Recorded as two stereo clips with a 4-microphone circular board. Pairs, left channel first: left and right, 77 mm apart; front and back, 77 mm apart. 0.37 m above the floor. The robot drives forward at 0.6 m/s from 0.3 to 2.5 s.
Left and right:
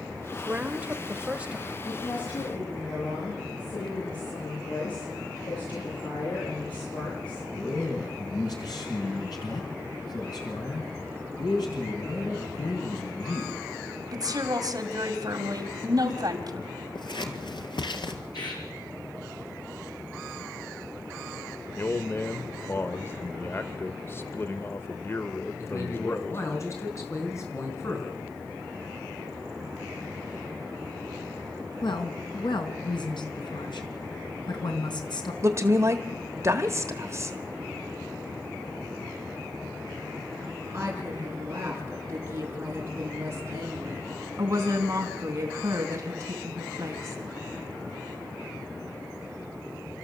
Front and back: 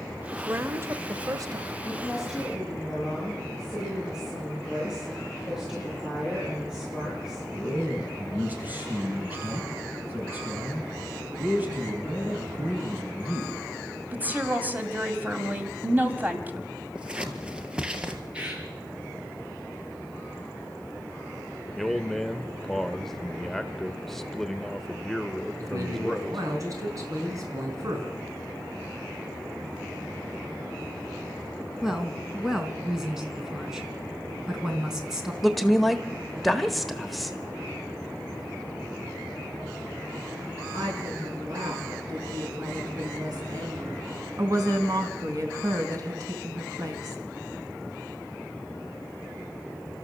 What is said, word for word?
Brown took the first time. He captured a alarm, sitting in the same place, posted the fire and the sparks. Well, Mister Sandwich, that's right. Here's to the red cruise of you. But Cyril said very firmly, no thank you. The old man paused in the act of splitting off a deer rib from his roast. Wow, just to explain his point further. Well, well, reasoned the Flash. But one mustn't stop. Look to me like dye stuffs. I couldn't laugh at the idea if I had been less angry. Or was it a mockery of her that had taken her place?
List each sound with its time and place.
0.4 s a woman speaking: 140° right, 0.9 m; by 1.8 s 165° right, 1.4 m
1.9 s a woman speaking: 95° left, 9.5 m
7.5 s a man speaking: 115° left, 3.5 m
14.1 s a woman speaking: 115° right, 2.5 m
16.9 s scissors: 100° left, 1.9 m
18.3 s a bird: 105° left, 6 m
21.8 s a man speaking: 85° left, 0.9 m
25.6 s a man speaking: 140° left, 4.5 m
31.8 s a woman speaking: 95° left, 3 m
35.4 s a woman speaking: 90° right, 1.1 m
40.7 s a woman speaking: 145° right, 6 m
44.4 s a woman speaking: 140° right, 3.5 m